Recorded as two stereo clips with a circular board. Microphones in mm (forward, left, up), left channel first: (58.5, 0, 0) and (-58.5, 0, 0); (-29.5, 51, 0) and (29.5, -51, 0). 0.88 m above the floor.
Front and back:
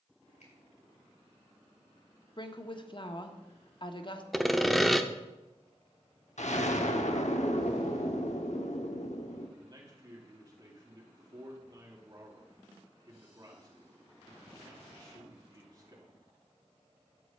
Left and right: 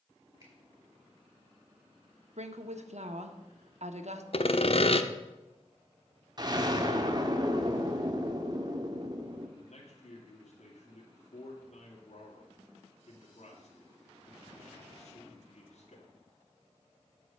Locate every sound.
0.4 s a finger snap: 5° left, 7.5 m
2.4 s a woman speaking: 45° right, 1.4 m
4.3 s sawing: 90° left, 0.8 m
6.4 s an explosion: 5° right, 1.3 m
9.6 s a man speaking: 125° left, 2 m